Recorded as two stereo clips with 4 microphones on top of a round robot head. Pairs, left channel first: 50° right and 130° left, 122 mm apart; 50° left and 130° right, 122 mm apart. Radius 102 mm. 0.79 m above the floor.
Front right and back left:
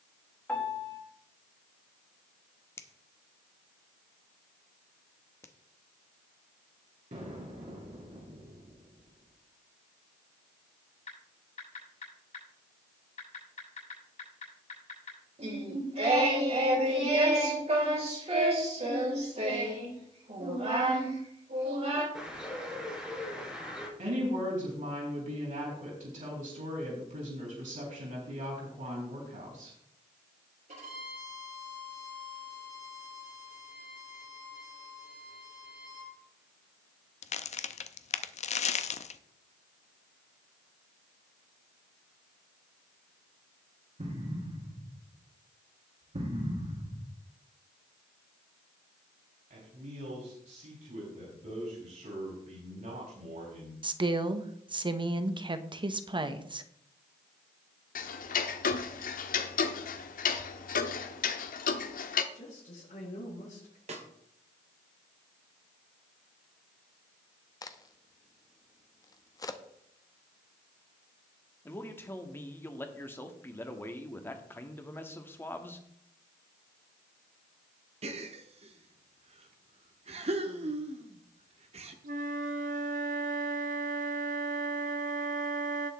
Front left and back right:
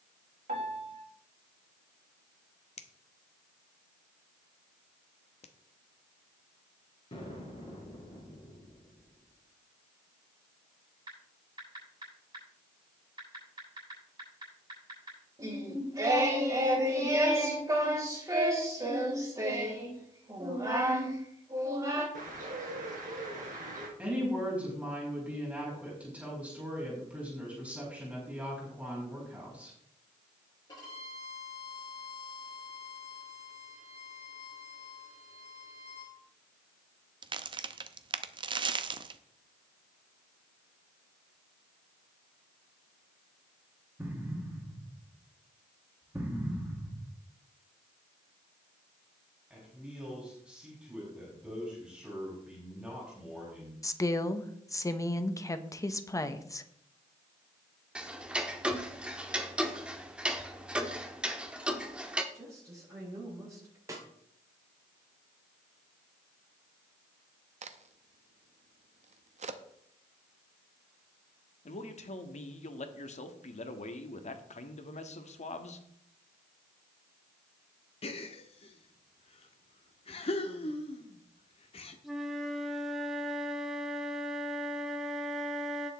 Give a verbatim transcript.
Each and every year's God's Christmas Day. Hurrah, hurrah. Any words of mine would be inadequate to tell the story of the prisoner's reception at the Occoquan workhouse. At meals, see to it that those who serve be not more in. Still, Simeon kept his place. Justice I know must come. And will you tell me you'll let yourself be led away with that kind of a mess of swabs?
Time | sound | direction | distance
0.5 | a piano | 125° right | 4 m
2.8 | a finger snap | 20° left | 0.9 m
7.1 | an explosion | 100° left | 5 m
11.1 | typing on a keyboard | 75° right | 7 m
15.4 | singing | 165° left | 3.5 m
22.1 | a bird | 145° right | 3 m
24.0 | a woman speaking | 150° left | 5 m
30.7 | a violin | 105° left | 7.5 m
37.2 | a crack | 80° right | 0.6 m
44.0 | an explosion | 155° left | 2 m
49.5 | a man speaking | 145° left | 5.5 m
53.8 | a woman speaking | 105° left | 1.0 m
58.0 | ticking | 50° right | 0.8 m
62.3 | a woman speaking | 65° right | 6 m
63.9 | a snare drum | 165° left | 1.7 m
67.6 | a crack | 110° right | 0.9 m
71.7 | a man speaking | 25° left | 1.4 m
78.0 | a gasp | 90° left | 1.1 m
82.0 | a flute | 140° left | 1.0 m